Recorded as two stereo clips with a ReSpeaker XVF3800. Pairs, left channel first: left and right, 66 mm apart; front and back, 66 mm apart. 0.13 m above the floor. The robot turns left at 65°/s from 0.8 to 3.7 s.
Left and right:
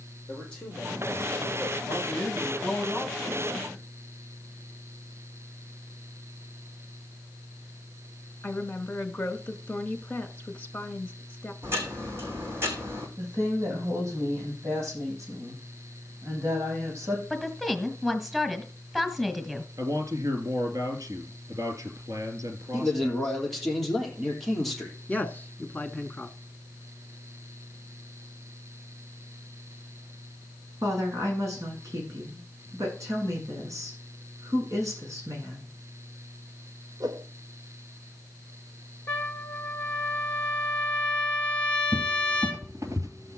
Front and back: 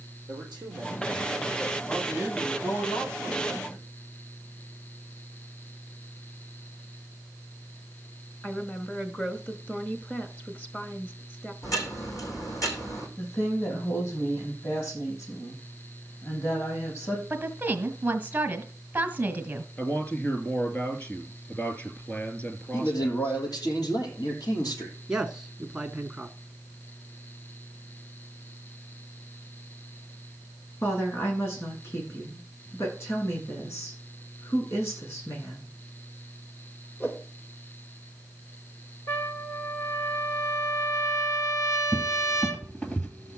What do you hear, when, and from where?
0.3 s a man speaking: 160° left, 6 m; by 1.8 s 100° left, 6 m
1.9 s a man speaking: 80° left, 9.5 m; by 3.8 s 40° right, 9.5 m
8.4 s a woman speaking: 45° left, 1.5 m
11.6 s ticking: 35° right, 3 m
13.2 s a woman speaking: 45° right, 5.5 m
17.3 s a woman speaking: 165° right, 1.4 m
19.8 s a man speaking: 60° right, 2.5 m
22.7 s a man speaking: straight ahead, 3.5 m
25.1 s a man speaking: 110° left, 1.1 m
30.8 s a woman speaking: 45° right, 8.5 m
37.0 s a whoosh: 60° right, 1.2 m
39.1 s a trumpet: 20° left, 1.7 m
41.9 s a cupboard door: 65° right, 1.7 m